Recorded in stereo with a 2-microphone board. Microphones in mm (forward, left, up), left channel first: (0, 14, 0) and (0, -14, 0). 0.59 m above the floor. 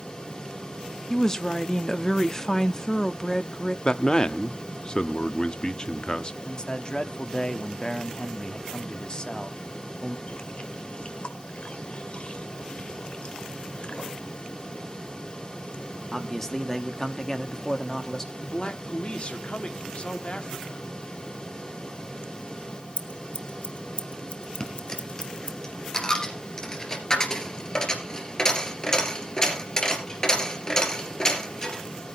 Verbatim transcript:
He was riding a very fine thoroughbred gray... That man, said Lord Wisbeach in Cosmo. Since that dreadful day when Baron Henry had come to his cell. And obviously, they would come together before the Nautilus. The Black Police are coming from South Africa.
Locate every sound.
1.1 s a woman speaking: 25° left (ahead or behind), 0.7 m
3.9 s a man speaking: 35° left (ahead or behind), 0.7 m
6.5 s a man speaking: 35° left (ahead or behind), 1.0 m
10.3 s chewing: 50° left (ahead or behind), 1.1 m
16.1 s a man speaking: 20° left (ahead or behind), 1.2 m
18.4 s a man speaking: 45° left (ahead or behind), 1.4 m
23.0 s scissors: 55° left (ahead or behind), 1.1 m
24.6 s a dropped coin: 25° left (ahead or behind), 2.5 m